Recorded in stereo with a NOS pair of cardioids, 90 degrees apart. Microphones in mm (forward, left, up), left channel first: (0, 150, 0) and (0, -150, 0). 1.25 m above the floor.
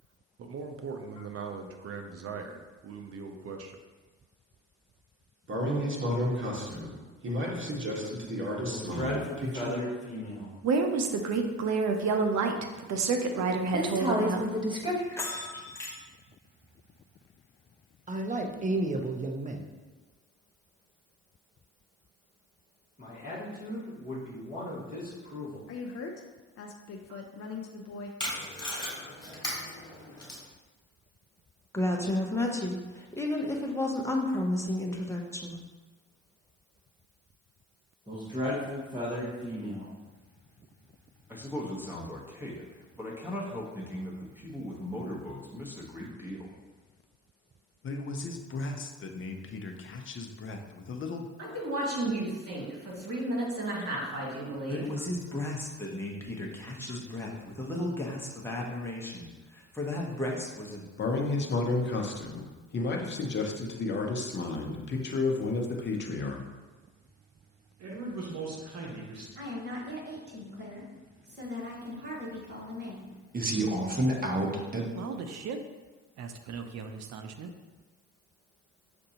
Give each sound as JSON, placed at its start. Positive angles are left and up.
{"t": 0.4, "sound": "a man speaking", "azimuth_deg": -50, "distance_m": 0.6}
{"t": 5.5, "sound": "a man speaking", "azimuth_deg": -40, "distance_m": 1.4}
{"t": 8.7, "sound": "a man speaking", "azimuth_deg": 25, "distance_m": 1.2}
{"t": 10.6, "sound": "a woman speaking", "azimuth_deg": -65, "distance_m": 0.6}
{"t": 13.7, "sound": "a woman speaking", "azimuth_deg": -15, "distance_m": 1.1}
{"t": 15.1, "sound": "a bell", "azimuth_deg": 10, "distance_m": 0.8}
{"t": 18.1, "sound": "a man speaking", "azimuth_deg": -25, "distance_m": 0.6}
{"t": 23.0, "sound": "a man speaking", "azimuth_deg": -30, "distance_m": 1.9}
{"t": 25.7, "sound": "a woman speaking", "azimuth_deg": 60, "distance_m": 0.5}
{"t": 28.2, "sound": "tape being pulled", "azimuth_deg": 15, "distance_m": 1.8}
{"t": 31.7, "sound": "a woman speaking", "azimuth_deg": 10, "distance_m": 0.8}
{"t": 38.1, "sound": "a man speaking", "azimuth_deg": -15, "distance_m": 1.1}
{"t": 41.3, "sound": "a man speaking", "azimuth_deg": -5, "distance_m": 1.3}
{"t": 47.8, "sound": "a man speaking", "azimuth_deg": 45, "distance_m": 0.7}
{"t": 51.4, "sound": "a woman speaking", "azimuth_deg": -55, "distance_m": 1.8}
{"t": 54.7, "sound": "a man speaking", "azimuth_deg": 10, "distance_m": 1.0}
{"t": 61.0, "sound": "a man speaking", "azimuth_deg": 40, "distance_m": 0.8}
{"t": 67.8, "sound": "a man speaking", "azimuth_deg": -65, "distance_m": 1.0}
{"t": 69.4, "sound": "a woman speaking", "azimuth_deg": -35, "distance_m": 1.5}
{"t": 73.3, "sound": "a man speaking", "azimuth_deg": -30, "distance_m": 1.0}
{"t": 75.0, "sound": "a man speaking", "azimuth_deg": -65, "distance_m": 0.6}